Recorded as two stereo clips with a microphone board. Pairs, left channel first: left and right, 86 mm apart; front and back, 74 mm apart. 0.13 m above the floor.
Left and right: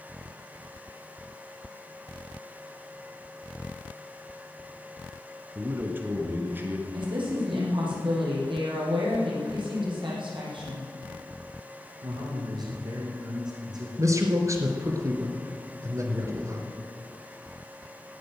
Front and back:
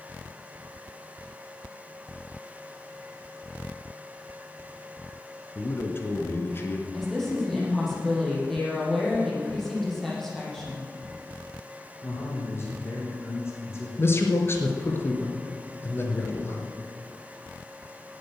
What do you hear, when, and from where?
5.5 s a man speaking: 35° right, 2 m
6.9 s a woman speaking: 85° right, 6 m
12.0 s a man speaking: 55° right, 5.5 m
14.0 s a man speaking: 45° right, 2 m